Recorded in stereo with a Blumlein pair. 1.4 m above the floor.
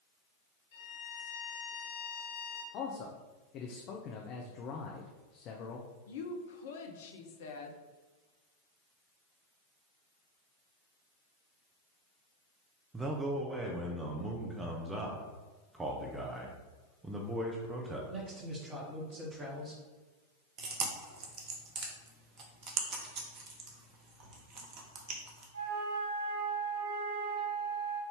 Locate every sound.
0.7 s a violin: 50° left, 1.9 m
2.7 s a man speaking: 35° left, 0.5 m
6.1 s a woman speaking: 60° left, 0.6 m
12.9 s a man speaking: 15° right, 0.6 m
18.1 s a man speaking: 20° right, 1.3 m
20.6 s chewing: 35° right, 0.9 m
25.5 s a flute: 60° right, 1.1 m